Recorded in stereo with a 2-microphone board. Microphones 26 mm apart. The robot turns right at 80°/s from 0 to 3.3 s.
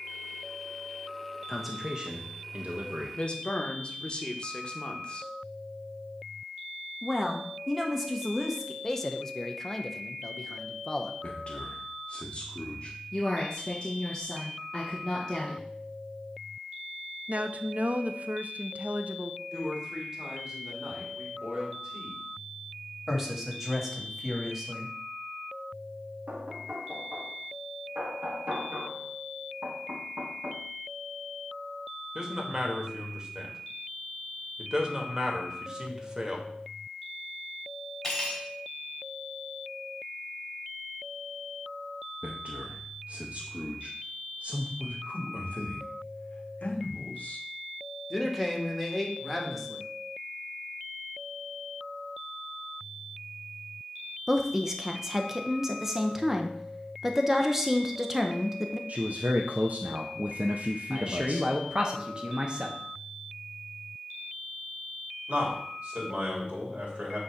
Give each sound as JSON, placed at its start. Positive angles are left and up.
{"t": 1.5, "sound": "a man speaking", "azimuth_deg": 180, "distance_m": 0.8}
{"t": 3.2, "sound": "a woman speaking", "side_deg": 40, "distance_m": 0.8}
{"t": 7.0, "sound": "a woman speaking", "side_deg": -15, "distance_m": 0.8}
{"t": 8.8, "sound": "a man speaking", "side_deg": 15, "distance_m": 0.6}
{"t": 11.2, "sound": "a man speaking", "side_deg": 35, "distance_m": 1.0}
{"t": 13.1, "sound": "a woman speaking", "side_deg": 20, "distance_m": 1.2}
{"t": 17.3, "sound": "a woman speaking", "side_deg": -60, "distance_m": 0.5}
{"t": 19.5, "sound": "a man speaking", "side_deg": -30, "distance_m": 2.0}
{"t": 23.1, "sound": "a man speaking", "side_deg": -5, "distance_m": 1.8}
{"t": 26.3, "sound": "knocking", "side_deg": -70, "distance_m": 1.0}
{"t": 32.1, "sound": "a man speaking", "side_deg": -20, "distance_m": 1.4}
{"t": 38.0, "sound": "cutlery clinking", "side_deg": 20, "distance_m": 2.5}
{"t": 42.2, "sound": "a man speaking", "side_deg": -55, "distance_m": 0.8}
{"t": 44.8, "sound": "a man speaking", "side_deg": 65, "distance_m": 1.4}
{"t": 48.1, "sound": "a man speaking", "side_deg": -10, "distance_m": 1.2}
{"t": 54.3, "sound": "a woman speaking", "side_deg": -15, "distance_m": 0.6}
{"t": 58.9, "sound": "a man speaking", "side_deg": -80, "distance_m": 0.5}
{"t": 60.9, "sound": "a man speaking", "side_deg": -30, "distance_m": 1.0}
{"t": 65.3, "sound": "a man speaking", "side_deg": -65, "distance_m": 2.5}